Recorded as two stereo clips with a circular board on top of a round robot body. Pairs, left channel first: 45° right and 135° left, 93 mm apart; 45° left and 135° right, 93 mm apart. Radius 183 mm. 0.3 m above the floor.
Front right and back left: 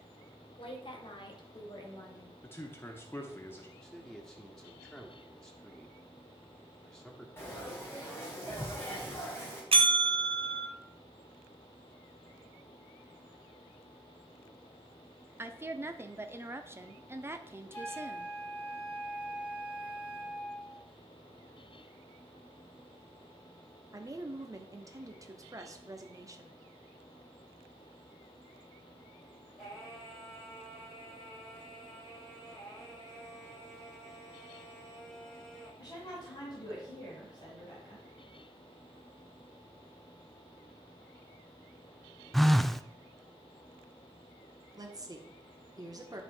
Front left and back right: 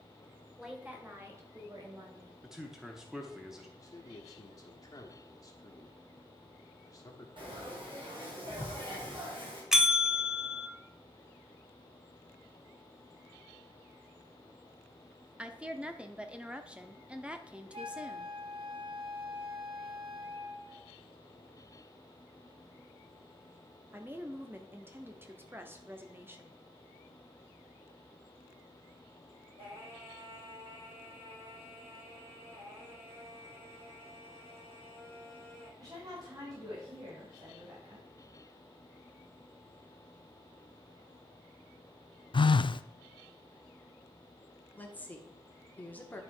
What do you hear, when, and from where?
0.6 s a woman speaking: 55° right, 2 m; by 2.3 s 105° right, 3 m
2.4 s a man speaking: 60° right, 1.3 m
3.8 s a man speaking: 35° left, 1.7 m
7.4 s frying: 110° right, 3.5 m
9.7 s a bell: 140° left, 1.0 m
15.4 s a woman speaking: 160° left, 0.9 m
17.7 s a flute: 115° right, 1.5 m
23.9 s a woman speaking: 165° left, 1.1 m
29.6 s singing: 125° right, 3.5 m
35.8 s a woman speaking: 90° right, 3.5 m
42.3 s a phone buzzing: 45° left, 0.5 m
44.8 s a woman speaking: 110° left, 1.8 m